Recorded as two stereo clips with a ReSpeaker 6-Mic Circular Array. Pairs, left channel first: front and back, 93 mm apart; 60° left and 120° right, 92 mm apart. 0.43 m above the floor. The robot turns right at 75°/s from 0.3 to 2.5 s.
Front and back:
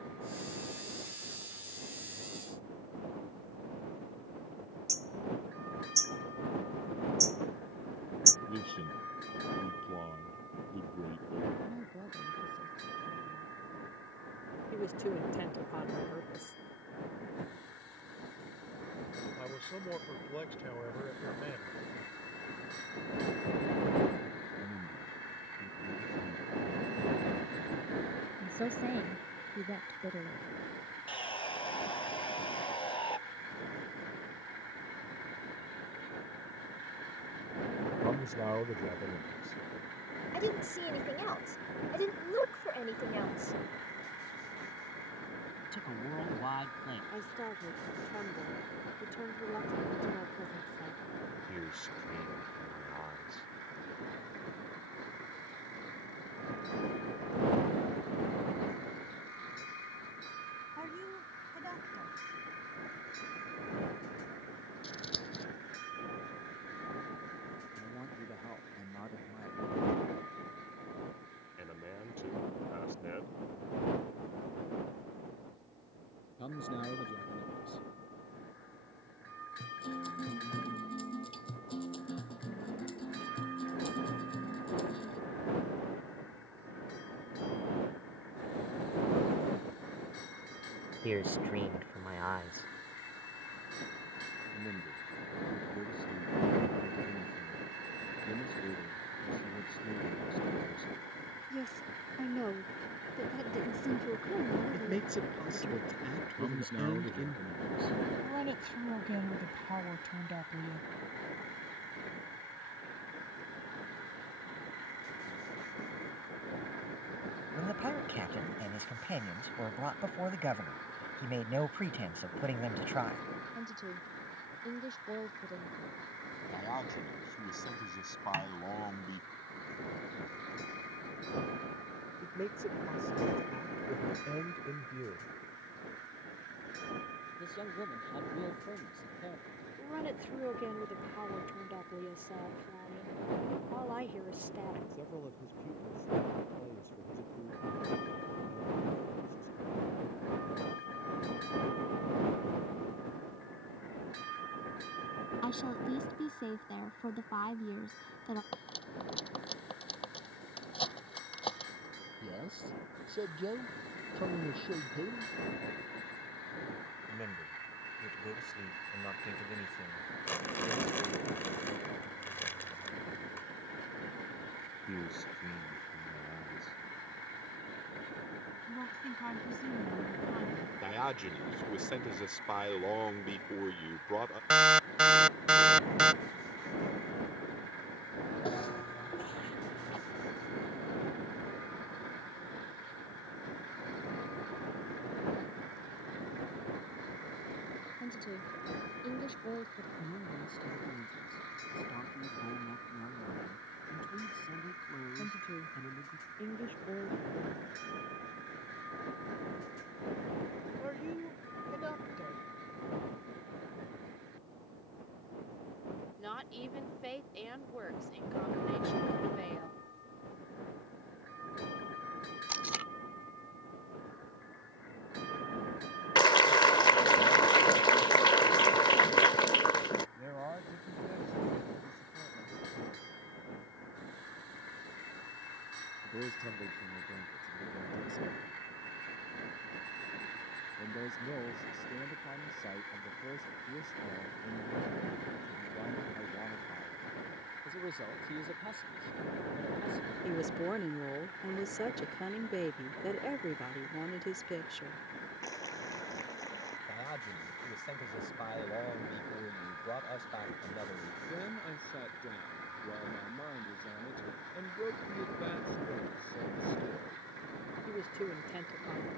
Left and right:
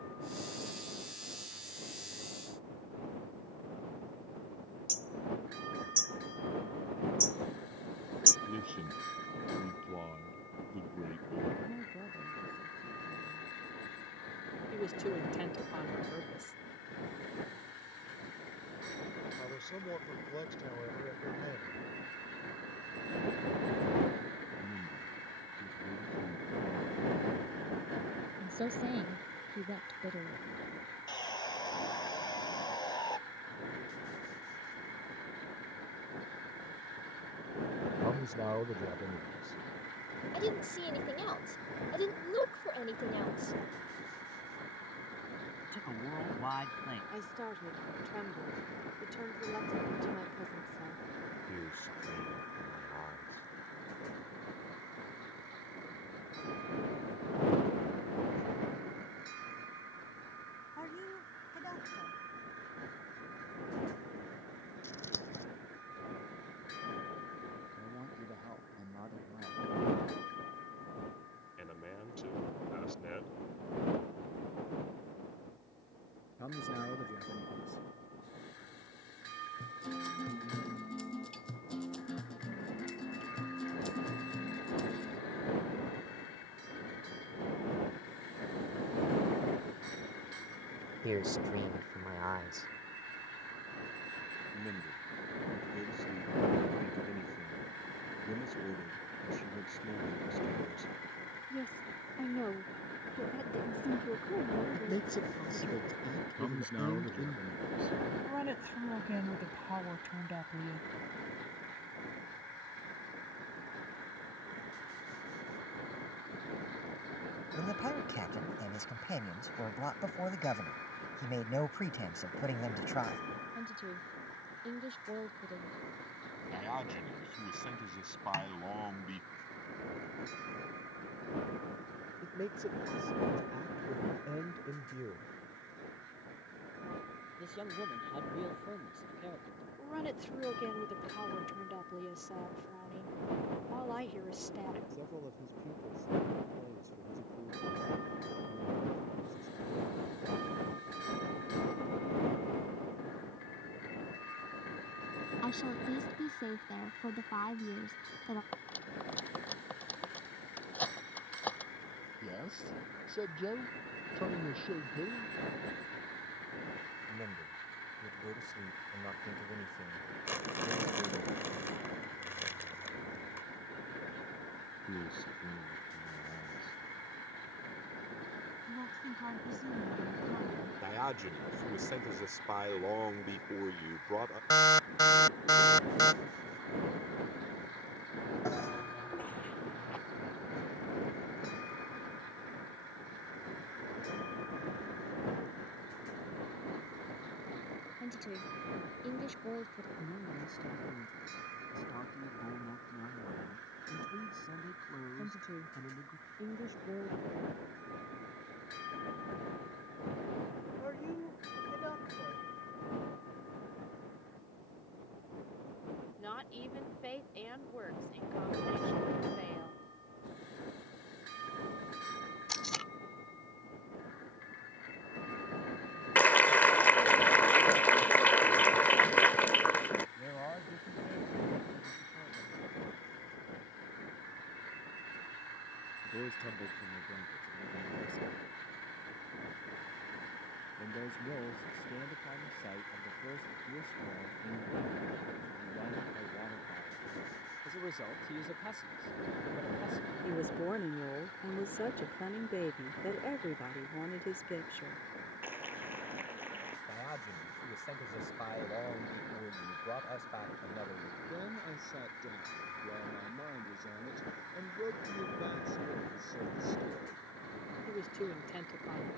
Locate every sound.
4.9 s hammering: 130° right
8.5 s a man speaking: 165° left
11.7 s a woman speaking: 140° left
14.7 s a woman speaking: 40° right
19.4 s a man speaking: 65° left
24.6 s a man speaking: 135° left
28.4 s a woman speaking: 110° right
31.1 s sawing: 20° left
38.0 s a man speaking: 145° right
40.3 s a woman speaking: 55° left
45.6 s a man speaking: 5° right
47.1 s a woman speaking: 25° right
51.5 s a man speaking: 105° left
60.8 s a woman speaking: 120° left
64.8 s scissors: 5° right
67.8 s a man speaking: 85° right
71.6 s a man speaking: 140° left
76.4 s a man speaking: straight ahead
79.6 s a guitar: 20° right
91.0 s a man speaking: 120° right
94.5 s a man speaking: 25° right
101.5 s a woman speaking: 80° left
104.7 s a man speaking: 100° left
106.4 s a man speaking: 165° left
108.2 s a woman speaking: 175° left
117.5 s a man speaking: 115° left
123.5 s a woman speaking: 135° right
126.5 s a man speaking: 40° right
128.3 s a snare drum: 115° left
132.2 s a man speaking: 135° right
137.4 s a man speaking: 40° right
139.8 s a woman speaking: 155° left
144.9 s a man speaking: 65° right
155.4 s a woman speaking: 25° left
158.5 s cutlery clinking: 10° right
162.2 s a man speaking: 160° left
167.1 s a man speaking: 85° right
170.2 s crumpling: 60° right
174.9 s a man speaking: 95° left
178.7 s a woman speaking: 80° right
180.8 s a man speaking: 110° right
184.5 s an alarm: 100° left
188.4 s footsteps: straight ahead; by 190.0 s 15° right
198.0 s a woman speaking: 35° right
200.0 s a man speaking: 20° left
205.2 s a woman speaking: 70° right
210.8 s a woman speaking: 105° left
216.2 s a woman speaking: 95° left
222.5 s tape being pulled: 135° left
226.2 s a clap: 5° right
230.2 s a man speaking: 125° left
236.0 s a man speaking: 140° left
240.8 s a man speaking: 50° left
247.7 s a man speaking: 160° left
250.2 s a woman speaking: 90° left
255.4 s a clap: 50° right
256.9 s a man speaking: 15° left
261.3 s a man speaking: 75° right
267.9 s a woman speaking: 130° left